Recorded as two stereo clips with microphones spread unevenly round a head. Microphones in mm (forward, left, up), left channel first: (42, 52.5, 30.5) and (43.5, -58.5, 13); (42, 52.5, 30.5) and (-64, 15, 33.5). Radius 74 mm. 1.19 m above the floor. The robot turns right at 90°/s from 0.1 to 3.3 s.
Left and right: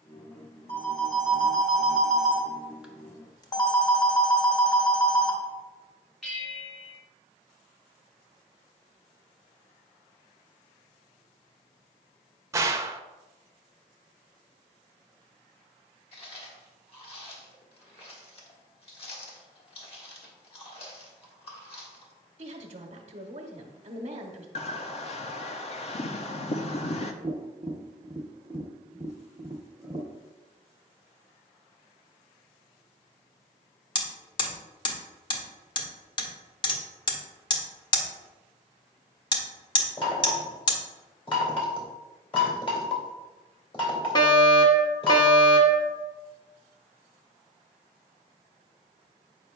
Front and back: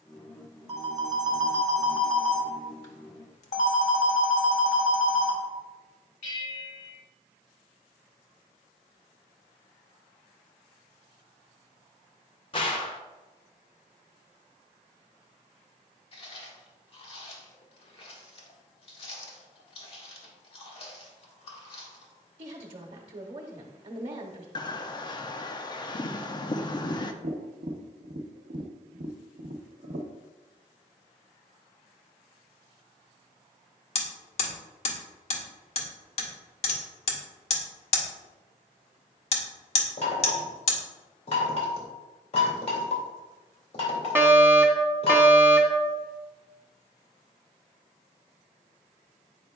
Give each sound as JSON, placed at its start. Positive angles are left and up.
{"t": 0.7, "sound": "a phone ringing", "azimuth_deg": 160, "distance_m": 1.3}
{"t": 6.2, "sound": "a bell", "azimuth_deg": 10, "distance_m": 1.3}
{"t": 12.5, "sound": "a gunshot", "azimuth_deg": -25, "distance_m": 0.5}
{"t": 16.1, "sound": "chewing", "azimuth_deg": 55, "distance_m": 1.7}
{"t": 22.4, "sound": "a woman speaking", "azimuth_deg": -115, "distance_m": 0.8}
{"t": 24.6, "sound": "a bird", "azimuth_deg": 65, "distance_m": 0.7}
{"t": 27.2, "sound": "tapping", "azimuth_deg": -155, "distance_m": 0.8}
{"t": 34.0, "sound": "hammering", "azimuth_deg": 45, "distance_m": 1.3}
{"t": 40.0, "sound": "knocking", "azimuth_deg": 50, "distance_m": 2.0}
{"t": 44.1, "sound": "a fire alarm", "azimuth_deg": 140, "distance_m": 1.1}